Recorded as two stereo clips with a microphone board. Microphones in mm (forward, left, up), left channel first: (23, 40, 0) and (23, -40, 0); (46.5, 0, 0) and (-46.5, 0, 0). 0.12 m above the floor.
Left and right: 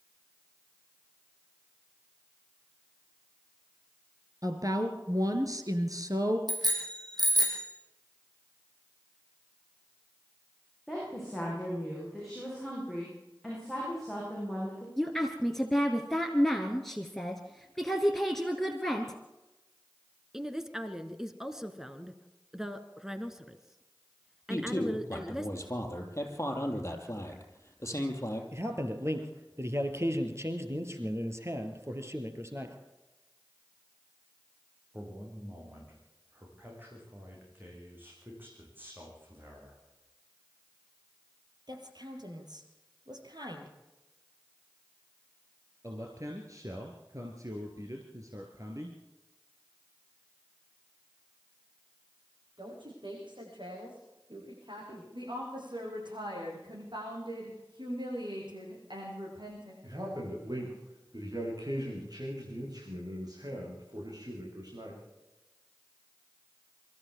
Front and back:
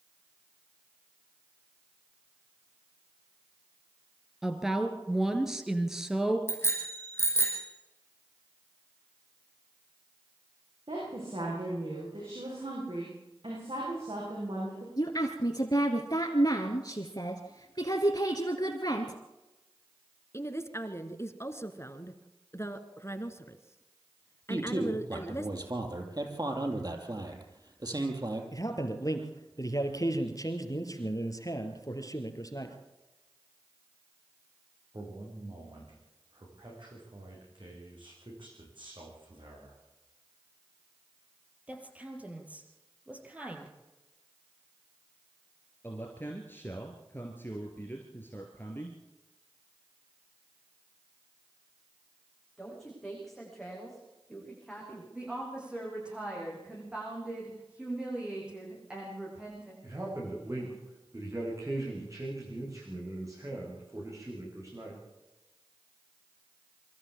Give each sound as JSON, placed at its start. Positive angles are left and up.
{"t": 4.4, "sound": "a woman speaking", "azimuth_deg": -95, "distance_m": 2.0}
{"t": 6.5, "sound": "a bicycle bell", "azimuth_deg": -60, "distance_m": 3.5}
{"t": 10.9, "sound": "a woman speaking", "azimuth_deg": 180, "distance_m": 8.0}
{"t": 15.0, "sound": "a woman speaking", "azimuth_deg": 5, "distance_m": 1.6}
{"t": 20.3, "sound": "a woman speaking", "azimuth_deg": -10, "distance_m": 1.3}
{"t": 24.5, "sound": "a man speaking", "azimuth_deg": 140, "distance_m": 3.0}
{"t": 28.5, "sound": "a man speaking", "azimuth_deg": -40, "distance_m": 2.5}
{"t": 34.9, "sound": "a man speaking", "azimuth_deg": -155, "distance_m": 8.5}
{"t": 41.7, "sound": "a woman speaking", "azimuth_deg": -110, "distance_m": 3.5}
{"t": 45.8, "sound": "a man speaking", "azimuth_deg": -60, "distance_m": 2.0}
{"t": 52.6, "sound": "a woman speaking", "azimuth_deg": -90, "distance_m": 10.0}
{"t": 55.1, "sound": "a woman speaking", "azimuth_deg": -100, "distance_m": 8.0}
{"t": 59.8, "sound": "a man speaking", "azimuth_deg": -125, "distance_m": 9.0}